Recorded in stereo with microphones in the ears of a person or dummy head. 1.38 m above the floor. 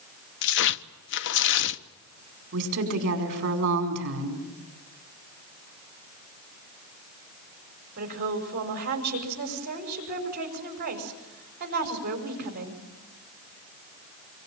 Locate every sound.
0.4 s tearing paper: 60° left (ahead or behind), 0.8 m
2.5 s a woman speaking: 55° right (ahead or behind), 4.5 m
8.0 s a woman speaking: 45° right (ahead or behind), 5 m